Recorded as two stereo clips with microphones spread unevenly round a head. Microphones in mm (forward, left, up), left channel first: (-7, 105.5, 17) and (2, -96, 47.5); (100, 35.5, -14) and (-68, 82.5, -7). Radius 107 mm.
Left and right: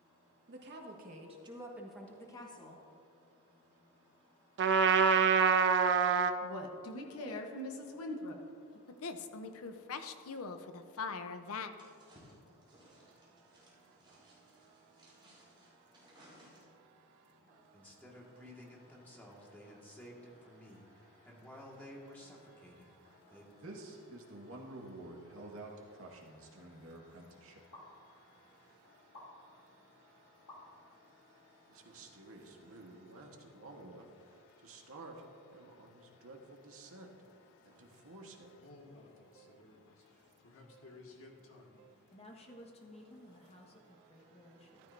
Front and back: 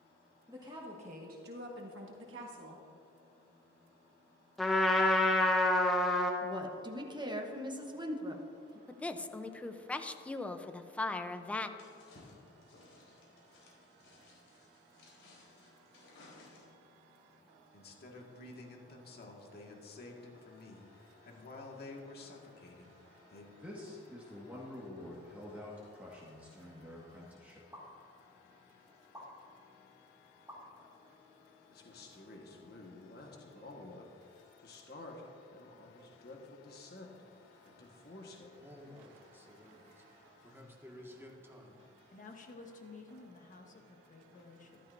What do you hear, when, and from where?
0.5 s a woman speaking: 120° right, 1.8 m; by 2.8 s 155° left, 1.9 m
4.6 s a trumpet: 105° right, 0.6 m
6.4 s a woman speaking: 100° left, 1.3 m
8.9 s a woman speaking: 70° left, 0.8 m
11.8 s a drawer: 20° right, 4.5 m
17.7 s a man speaking: 10° left, 1.9 m
23.6 s a man speaking: 115° right, 1.7 m
27.7 s a pop: 90° left, 3 m
31.7 s a man speaking: 65° right, 1.5 m
38.6 s a man speaking: 85° left, 1.9 m
42.1 s a woman speaking: 30° left, 1.5 m